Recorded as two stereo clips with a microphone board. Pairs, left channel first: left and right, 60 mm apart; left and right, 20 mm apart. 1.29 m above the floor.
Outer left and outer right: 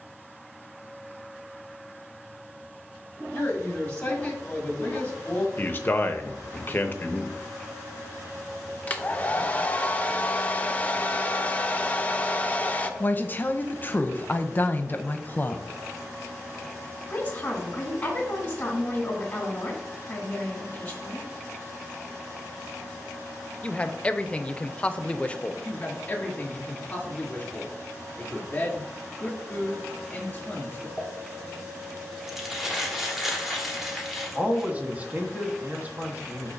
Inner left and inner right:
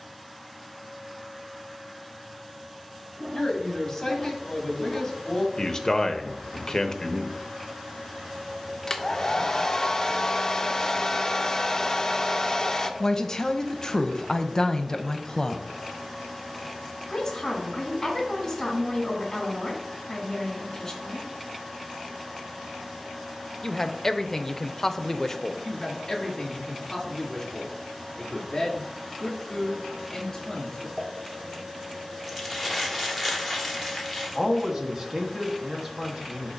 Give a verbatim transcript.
You're either psychic or the biggest wolf. He is dying. He can't be moved. Why, to tell you the truth, I dined at my club. Grace Harlow, are you ever going to stop mourning over Eleanor? I very impatiently. You have everything you can possibly wish for. You have everything you can possibly wish for. A good bed, good food, and tons of... All was instinctive and spontaneous.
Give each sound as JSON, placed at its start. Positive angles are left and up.
{"t": 3.3, "sound": "a woman speaking", "side_deg": 25, "distance_m": 2.0}
{"t": 5.6, "sound": "a man speaking", "side_deg": 35, "distance_m": 0.8}
{"t": 8.9, "sound": "a hair dryer", "side_deg": 25, "distance_m": 0.5}
{"t": 13.0, "sound": "a woman speaking", "side_deg": 30, "distance_m": 0.6}
{"t": 17.1, "sound": "a woman speaking", "side_deg": 25, "distance_m": 2.5}
{"t": 23.6, "sound": "a man speaking", "side_deg": 20, "distance_m": 0.5}
{"t": 25.6, "sound": "a man speaking", "side_deg": 30, "distance_m": 2.5}
{"t": 31.0, "sound": "crumpling", "side_deg": 0, "distance_m": 1.4}
{"t": 34.4, "sound": "a man speaking", "side_deg": -25, "distance_m": 1.2}